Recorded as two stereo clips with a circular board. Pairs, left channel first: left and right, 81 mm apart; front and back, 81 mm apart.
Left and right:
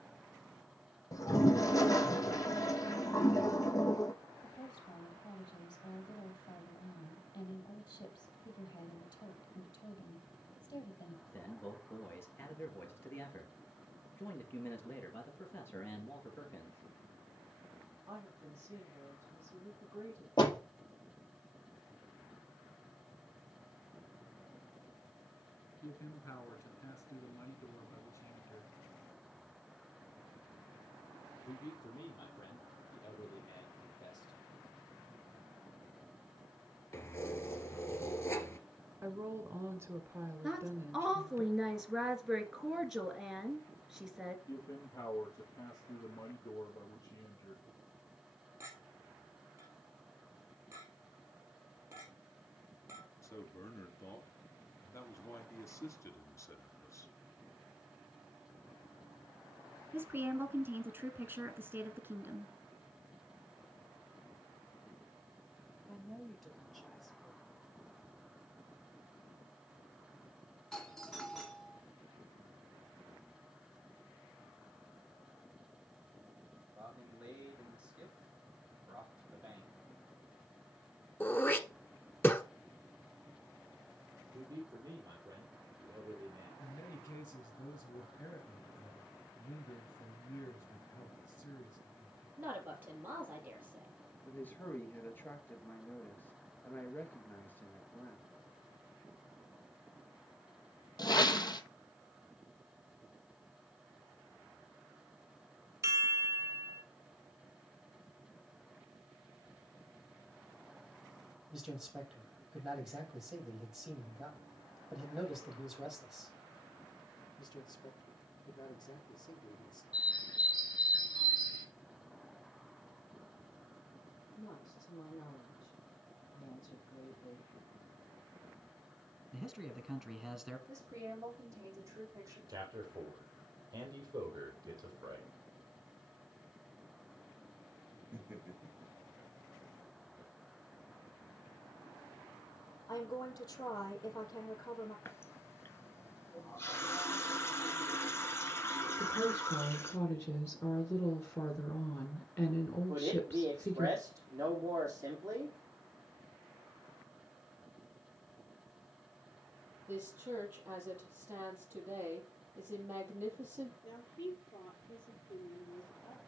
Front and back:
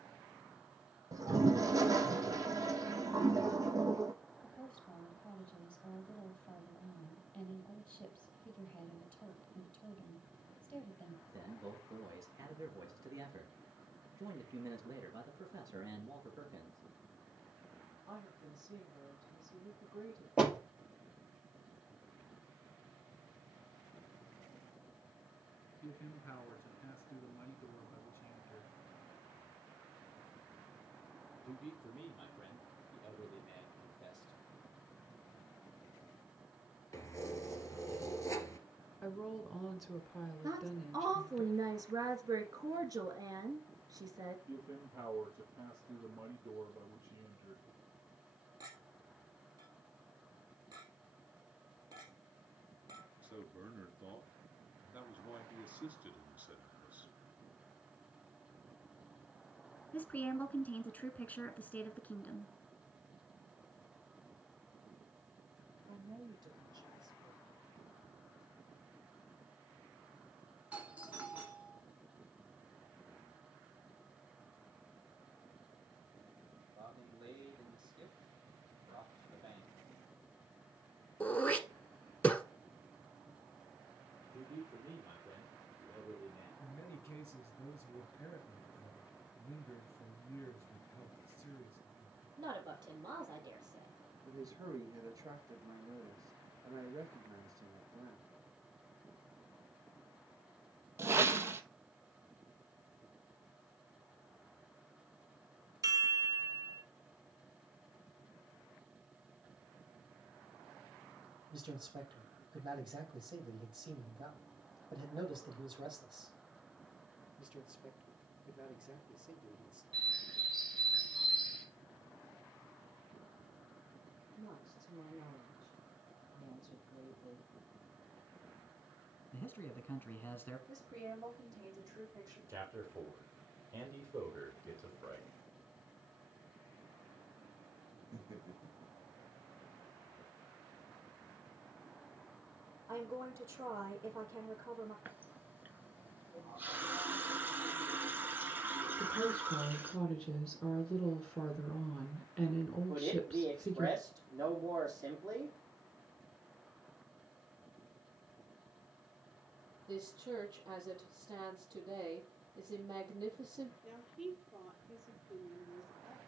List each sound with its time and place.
1.1 s a toilet flushing: 135° left, 1.0 m
4.4 s a woman speaking: 75° left, 3 m
11.2 s a man speaking: 145° left, 3 m
18.1 s a woman speaking: 145° right, 5 m
20.4 s a door slam: 105° left, 2.5 m
25.8 s a man speaking: 55° left, 2.5 m
31.4 s a man speaking: 90° left, 2.5 m
36.9 s keys jangling: 45° left, 1.5 m
39.0 s a woman speaking: 90° right, 1.2 m
40.4 s a woman speaking: 170° right, 2 m
44.5 s a man speaking: 125° left, 2.5 m
48.6 s a clink: 145° right, 3 m
53.2 s a man speaking: 120° left, 2 m
59.9 s a woman speaking: 55° right, 1.4 m
65.9 s a woman speaking: straight behind, 3 m
70.7 s a doorbell: 165° left, 2 m
76.8 s a man speaking: 165° right, 5 m
81.2 s throat clearing: 55° left, 1.2 m
84.3 s a man speaking: 125° right, 3.5 m
86.6 s a man speaking: 65° left, 2.5 m
92.4 s a woman speaking: 155° right, 4 m
94.2 s a man speaking: 150° left, 2 m
101.0 s a whoosh: 120° left, 0.8 m
105.8 s a chime: 140° right, 0.6 m
111.5 s a man speaking: 170° right, 4.5 m
117.4 s a man speaking: 105° left, 3 m
119.9 s a bird: 85° left, 2.5 m
124.4 s a woman speaking: 125° left, 3.5 m
129.3 s a man speaking: 10° right, 1.4 m
130.7 s a woman speaking: 140° right, 5.5 m
132.5 s a man speaking: 125° right, 5 m
138.1 s laughter: 155° right, 2.5 m
142.9 s a woman speaking: 130° left, 3.5 m
145.1 s a running tap: 130° left, 1.0 m
149.0 s a woman speaking: 75° left, 1.7 m
152.9 s a man speaking: 140° right, 5 m
159.9 s a woman speaking: 150° right, 5 m
163.8 s a woman speaking: 100° left, 3.5 m